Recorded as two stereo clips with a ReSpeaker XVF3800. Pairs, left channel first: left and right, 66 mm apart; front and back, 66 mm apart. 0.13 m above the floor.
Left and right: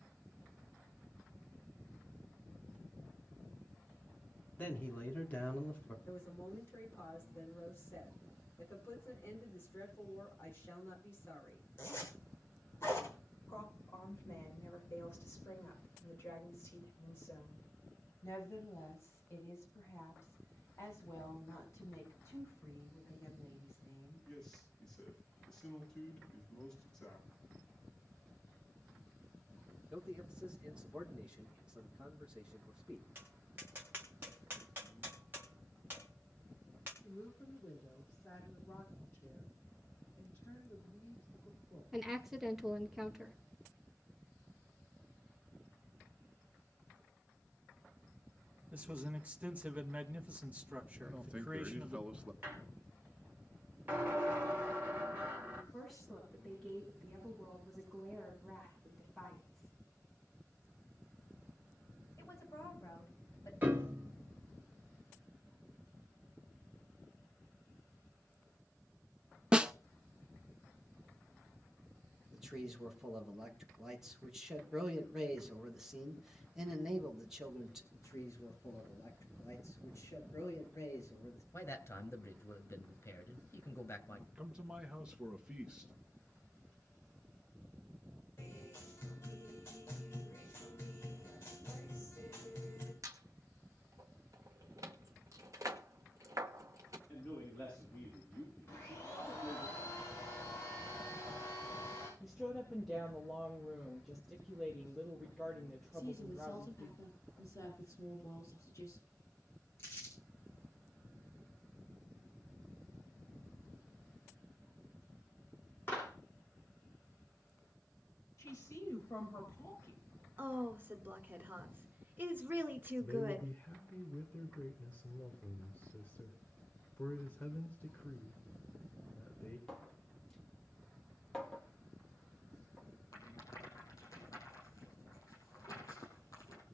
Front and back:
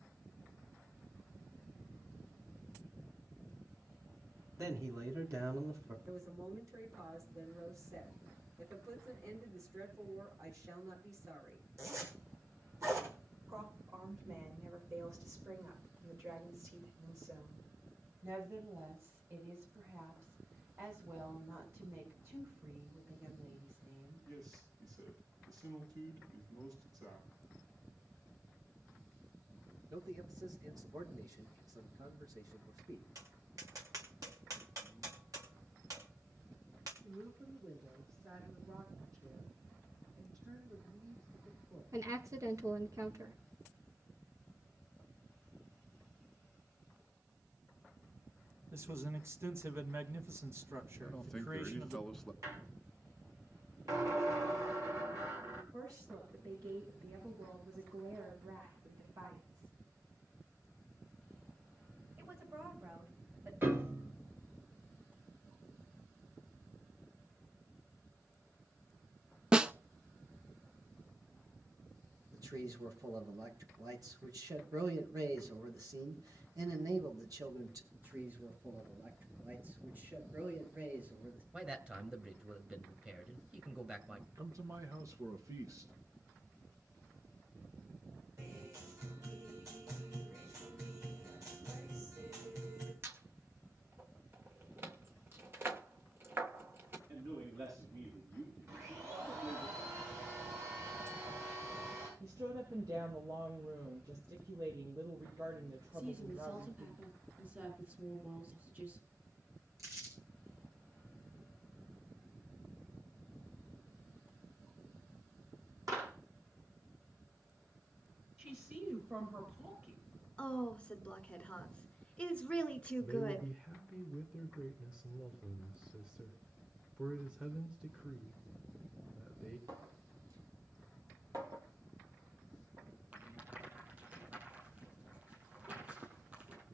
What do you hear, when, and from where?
4.6 s a man speaking: 150° left, 3.5 m
6.0 s a woman speaking: 145° left, 6 m
11.8 s a zipper: 140° left, 6 m
13.5 s a woman speaking: 140° left, 9 m
18.2 s a woman speaking: 135° left, 7 m
24.2 s a man speaking: 170° left, 7.5 m
29.9 s a man speaking: 165° right, 4.5 m
33.1 s tapping: 150° right, 3.5 m
37.0 s a woman speaking: 150° left, 4.5 m
41.9 s a woman speaking: 175° right, 1.9 m
48.7 s a man speaking: 145° right, 2 m
51.0 s a man speaking: 70° right, 1.1 m
52.4 s a squeak: 150° right, 3.5 m
55.7 s a woman speaking: 175° left, 7.5 m
62.2 s a woman speaking: 135° left, 8 m
63.6 s a piano: 135° right, 1.9 m
69.5 s a snare drum: 130° right, 0.6 m
72.3 s a man speaking: 170° right, 4 m
77.9 s a man speaking: 125° left, 7.5 m
81.5 s a man speaking: 115° left, 2 m
84.3 s a man speaking: 165° right, 2.5 m
88.4 s a guitar: 140° left, 7 m
93.0 s a squeak: 125° right, 1.4 m
97.1 s a man speaking: 155° left, 9 m
98.7 s a blender: 145° left, 9.5 m
102.2 s a woman speaking: straight behind, 3.5 m
105.9 s a woman speaking: 120° left, 4 m
109.8 s crumpling: 145° left, 7 m
115.9 s a clap: 150° left, 7.5 m
118.4 s a woman speaking: 130° left, 3.5 m
120.4 s a woman speaking: 60° right, 1.6 m
123.0 s a man speaking: 120° left, 1.9 m
129.7 s a clink: 170° left, 2.5 m
133.1 s a rattle: 120° left, 5 m